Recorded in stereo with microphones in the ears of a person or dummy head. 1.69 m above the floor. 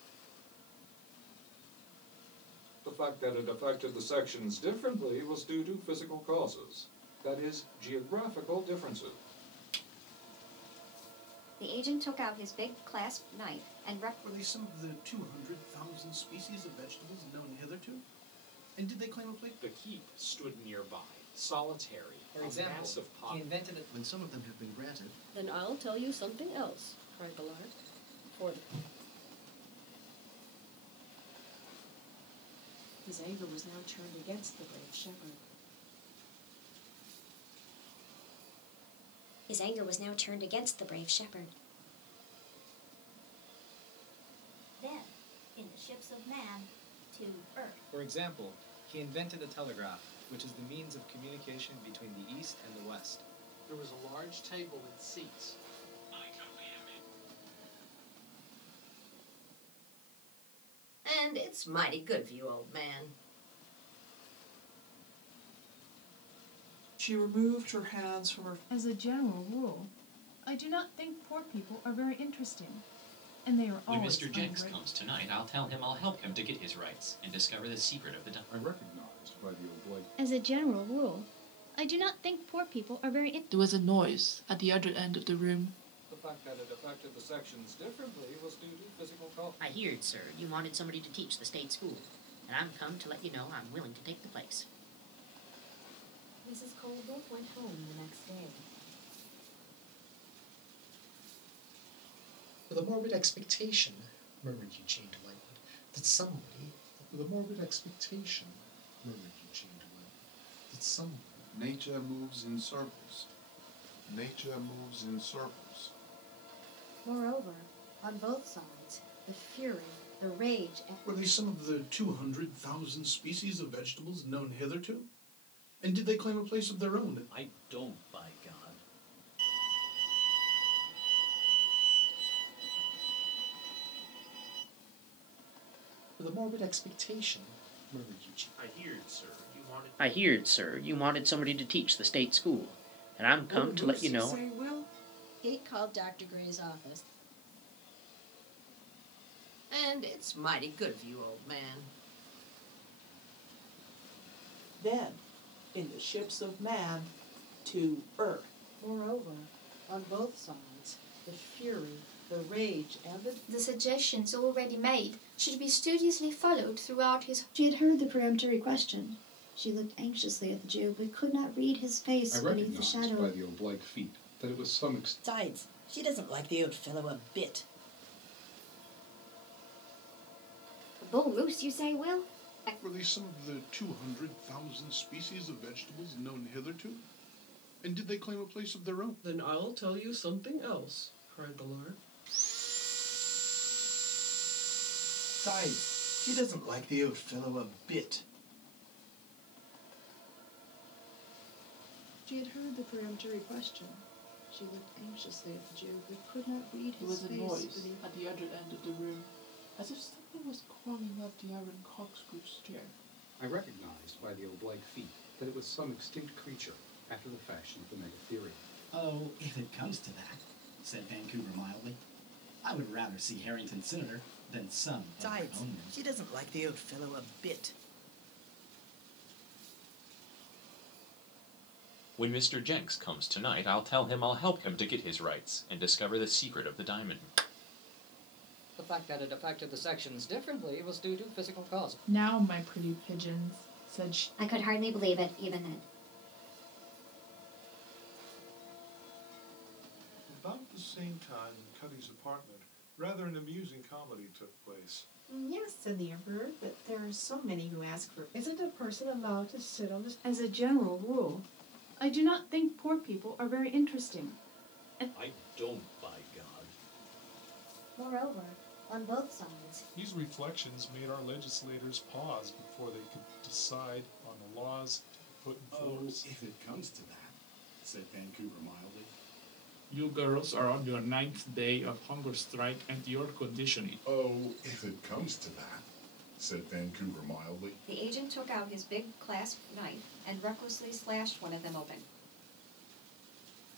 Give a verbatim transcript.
The fact that it affected the sections differently was due to physical causes, that is, geographical differences. The agent took out his big clasp knife and rep- Were they some of the two hundred thousand species of vegetables known hitherto? And did they claim a plate? The keep stood nearby, solitary, For example, a massive pot. He invented it. When some of them have been granted... Then I'll tell you something else, cried the lark. For the... His anger was now turned against the brave shepherd. His anger was now turned against the brave shepherd. Then, in the ships of man, to Earth. For example, he invented the telegraph, which is the means of communication between the East and the West. There was a large table with seats. And it's mighty good of you, old man. She removed her hands from her... As a general rule, I do not think poor people are very interesting. And they are always When Mister Jenks great. comes tonight, I'll tell him I'll help him to get his rights and discover the secret of the dump. I recognized by the old lady. As a general rule, I do not think poor people are very in- There was a noise at the other end of the room. The fact that it affected the sections differently was due to physical causes. I hear it, sir. You wanted somebody to teach the state school. And I'm come to let you know I'm willing to take the place. Missus Colebrook went home the next day. With a morbid expectation, murmured Eugene Lightwood, that somebody... With a morbid expectation, murmured Eugene Lightwood, that somebody... Nature moves in circles. Nature moves in circles. Moreover, on both sides, the fury, the rage... And Were they some of the two hundred thousand species of vegetables known hitherto? And did they claim a place of their own? I don't, by God. With a morbid expectation, murmured Eugene. I hear it, sir. You wanted... I hear it, sir. You wanted somebody to teach the state school. And I'm come what to let you know... Say, Will? He called Doctor Gray's office. And it's mighty good of you, old man. Then, in the ships of man, to Earth. Moreover, on both sides, the fury, the rage, and the... The suggestions already made should be studiously followed throughout his... She had heard the peremptory question. She looked anxiously at the Jew, but could not read his face I beneath the shadow. I recognized by the oblique feet that it was some ex... Besides, she doesn't like the old fellow a bit. A bull moose, you say, Will? Were they some of the two hundred thousand species of vegetables known hitherto? And did they claim a place of their own? Then I'll tell you something else, cried the lark. Besides, she doesn't like the old fellow a bit. She had heard the peremptory question. She looked anxiously at the Jew, but could not read his face. There was a noise at the other end of the room, as if something was crawling up the iron corkscrew stair. I recognized by the oblique feet that it was some extinct creature, after the fashion of the Megatherium. Oh, if it comes to that, said Vancouver mildly, I would rather see Harrington sooner than some Besides, of her own. She doesn't like the old fellow a bit. When Mister Jenks comes tonight, I'll tell him I'll help him to get his rights and discover the secret of the diamond. The fact that it affected the sections differently was due to physical causes. Now, my pretty pigeons, said she. I could hardly believe it, even then. About the same time in Cuddy's apartment, rather an amusing comedy took place. Yes, said the Emperor, but there are so many who ask for... Isn't a person allowed to sit on this? As a general rule, I do not think poor people are very interesting. And I don't, by God. Moreover, on both sides... These reflections made our legislators pause before they could decide on the laws to be put in force. Oh, if it comes to that, said Vancouver mildly. You girls are on your ninth day of hunger strike and your conditioning. Oh, if it comes to that, said Vancouver mildly. The agent took out his big clasp knife and recklessly slashed one of them open.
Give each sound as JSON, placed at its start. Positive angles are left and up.
{"t": 2.9, "sound": "a man speaking", "side_deg": -35, "distance_m": 3.0}
{"t": 9.7, "sound": "a camera shutter", "side_deg": -45, "distance_m": 1.6}
{"t": 11.6, "sound": "a woman speaking", "side_deg": -15, "distance_m": 0.9}
{"t": 14.2, "sound": "a man speaking", "side_deg": -50, "distance_m": 1.3}
{"t": 19.6, "sound": "a man speaking", "side_deg": -15, "distance_m": 2.5}
{"t": 22.3, "sound": "a man speaking", "side_deg": -45, "distance_m": 2.5}
{"t": 23.9, "sound": "a man speaking", "side_deg": -65, "distance_m": 0.8}
{"t": 25.3, "sound": "a woman speaking", "side_deg": -30, "distance_m": 0.6}
{"t": 28.7, "sound": "a whoosh", "side_deg": -30, "distance_m": 0.7}
{"t": 33.1, "sound": "a woman speaking", "side_deg": -20, "distance_m": 2.0}
{"t": 39.5, "sound": "a woman speaking", "side_deg": 55, "distance_m": 0.8}
{"t": 44.8, "sound": "a woman speaking", "side_deg": -45, "distance_m": 1.4}
{"t": 47.9, "sound": "a man speaking", "side_deg": -60, "distance_m": 1.0}
{"t": 53.7, "sound": "a man speaking", "side_deg": -20, "distance_m": 2.5}
{"t": 56.1, "sound": "whispering", "side_deg": -70, "distance_m": 1.5}
{"t": 61.0, "sound": "a woman speaking", "side_deg": -60, "distance_m": 2.0}
{"t": 67.0, "sound": "a woman speaking", "side_deg": -45, "distance_m": 1.7}
{"t": 68.7, "sound": "a woman speaking", "side_deg": 85, "distance_m": 0.6}
{"t": 73.9, "sound": "a man speaking", "side_deg": -50, "distance_m": 1.6}
{"t": 78.5, "sound": "a man speaking", "side_deg": -85, "distance_m": 0.8}
{"t": 80.2, "sound": "a woman speaking", "side_deg": -35, "distance_m": 0.6}
{"t": 83.5, "sound": "a woman speaking", "side_deg": -65, "distance_m": 0.6}
{"t": 86.1, "sound": "a man speaking", "side_deg": -50, "distance_m": 1.8}
{"t": 89.6, "sound": "a man speaking", "side_deg": -65, "distance_m": 0.9}
{"t": 96.4, "sound": "a woman speaking", "side_deg": -30, "distance_m": 2.0}
{"t": 102.7, "sound": "a man speaking", "side_deg": -50, "distance_m": 1.5}
{"t": 107.1, "sound": "a man speaking", "side_deg": -85, "distance_m": 1.2}
{"t": 111.5, "sound": "a man speaking", "side_deg": -50, "distance_m": 1.3}
{"t": 114.1, "sound": "a man speaking", "side_deg": 40, "distance_m": 1.1}
{"t": 117.0, "sound": "a woman speaking", "side_deg": -60, "distance_m": 1.1}
{"t": 121.0, "sound": "a man speaking", "side_deg": -30, "distance_m": 2.0}
{"t": 127.3, "sound": "a man speaking", "side_deg": -10, "distance_m": 1.1}
{"t": 129.4, "sound": "a violin", "side_deg": -45, "distance_m": 1.6}
{"t": 136.2, "sound": "a man speaking", "side_deg": -30, "distance_m": 0.9}
{"t": 138.6, "sound": "a man speaking", "side_deg": -35, "distance_m": 3.0}
{"t": 140.0, "sound": "a man speaking", "side_deg": -10, "distance_m": 0.6}
{"t": 143.4, "sound": "a woman speaking", "side_deg": -55, "distance_m": 1.5}
{"t": 145.4, "sound": "a woman speaking", "side_deg": -85, "distance_m": 1.2}
{"t": 149.7, "sound": "a woman speaking", "side_deg": -80, "distance_m": 1.1}
{"t": 154.8, "sound": "a woman speaking", "side_deg": -20, "distance_m": 1.3}
{"t": 158.8, "sound": "a woman speaking", "side_deg": -30, "distance_m": 1.3}
{"t": 163.5, "sound": "a woman speaking", "side_deg": -45, "distance_m": 1.3}
{"t": 167.6, "sound": "a woman speaking", "side_deg": -30, "distance_m": 1.3}
{"t": 172.3, "sound": "a man speaking", "side_deg": -35, "distance_m": 1.3}
{"t": 175.2, "sound": "a man speaking", "side_deg": -20, "distance_m": 0.7}
{"t": 181.0, "sound": "a woman speaking", "side_deg": 0, "distance_m": 0.8}
{"t": 182.8, "sound": "a man speaking", "side_deg": 5, "distance_m": 0.7}
{"t": 189.2, "sound": "a woman speaking", "side_deg": -45, "distance_m": 1.6}
{"t": 192.3, "sound": "sawing", "side_deg": -70, "distance_m": 0.5}
{"t": 195.4, "sound": "a man speaking", "side_deg": -20, "distance_m": 2.5}
{"t": 202.3, "sound": "a woman speaking", "side_deg": 35, "distance_m": 0.7}
{"t": 207.0, "sound": "a woman speaking", "side_deg": -10, "distance_m": 2.5}
{"t": 213.4, "sound": "a man speaking", "side_deg": -45, "distance_m": 2.5}
{"t": 218.9, "sound": "a man speaking", "side_deg": -50, "distance_m": 1.6}
{"t": 225.2, "sound": "a man speaking", "side_deg": -50, "distance_m": 0.5}
{"t": 232.2, "sound": "a man speaking", "side_deg": 25, "distance_m": 0.6}
{"t": 237.4, "sound": "a clap", "side_deg": -65, "distance_m": 0.6}
{"t": 238.8, "sound": "a man speaking", "side_deg": -25, "distance_m": 0.9}
{"t": 242.1, "sound": "a woman speaking", "side_deg": -60, "distance_m": 0.9}
{"t": 244.4, "sound": "a woman speaking", "side_deg": -20, "distance_m": 2.0}
{"t": 250.3, "sound": "a man speaking", "side_deg": -65, "distance_m": 1.7}
{"t": 255.3, "sound": "a woman speaking", "side_deg": -50, "distance_m": 2.5}
{"t": 258.3, "sound": "a woman speaking", "side_deg": -25, "distance_m": 2.0}
{"t": 260.2, "sound": "a woman speaking", "side_deg": -10, "distance_m": 0.8}
{"t": 265.1, "sound": "a man speaking", "side_deg": -10, "distance_m": 2.5}
{"t": 268.0, "sound": "a woman speaking", "side_deg": -35, "distance_m": 1.7}
{"t": 269.9, "sound": "a man speaking", "side_deg": 35, "distance_m": 0.9}
{"t": 275.7, "sound": "a man speaking", "side_deg": -40, "distance_m": 2.0}
{"t": 279.9, "sound": "a woman speaking", "side_deg": -55, "distance_m": 1.3}
{"t": 284.1, "sound": "a man speaking", "side_deg": -25, "distance_m": 3.0}
{"t": 287.9, "sound": "a woman speaking", "side_deg": -40, "distance_m": 1.4}